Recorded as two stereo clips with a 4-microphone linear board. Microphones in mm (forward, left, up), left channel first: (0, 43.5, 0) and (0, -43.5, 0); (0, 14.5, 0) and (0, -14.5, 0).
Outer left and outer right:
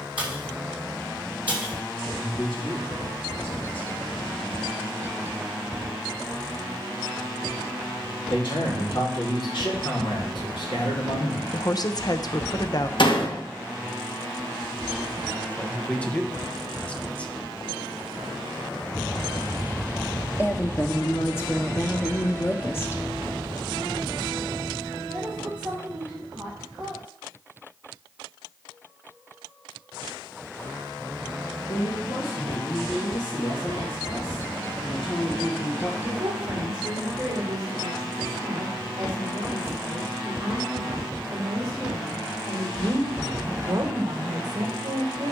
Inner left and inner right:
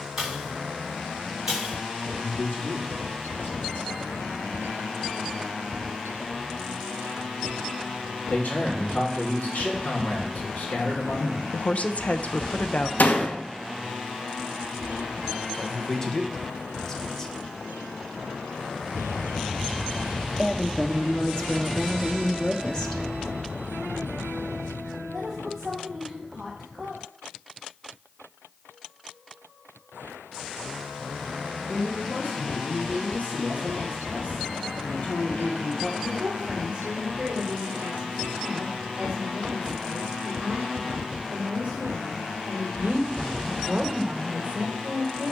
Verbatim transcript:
They turned and talked to these ship comrades who were scattered among them. The horses' heads were put about. What have we to do? Everybody knows we're about to leave breakfast. Let us put something into the pot to cook. When you're close to me, you need to see us at Express. We're trying to make you talk to your friends who can hear the music as you know, and I, and those who are, and you, welcome.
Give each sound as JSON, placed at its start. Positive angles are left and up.
{"t": 0.2, "sound": "a pop", "side_deg": -20, "distance_m": 6.0}
{"t": 2.0, "sound": "a man speaking", "side_deg": 80, "distance_m": 3.0}
{"t": 8.3, "sound": "a man speaking", "side_deg": 65, "distance_m": 3.0}
{"t": 11.5, "sound": "a woman speaking", "side_deg": 45, "distance_m": 0.7}
{"t": 13.0, "sound": "a door slam", "side_deg": 65, "distance_m": 1.2}
{"t": 15.6, "sound": "a man speaking", "side_deg": 15, "distance_m": 1.2}
{"t": 20.4, "sound": "a woman speaking", "side_deg": 25, "distance_m": 0.8}
{"t": 25.1, "sound": "a woman speaking", "side_deg": -10, "distance_m": 1.8}
{"t": 31.7, "sound": "a woman speaking", "side_deg": 70, "distance_m": 2.0}
{"t": 36.0, "sound": "a woman speaking", "side_deg": -35, "distance_m": 2.5}
{"t": 42.8, "sound": "a woman speaking", "side_deg": -45, "distance_m": 1.6}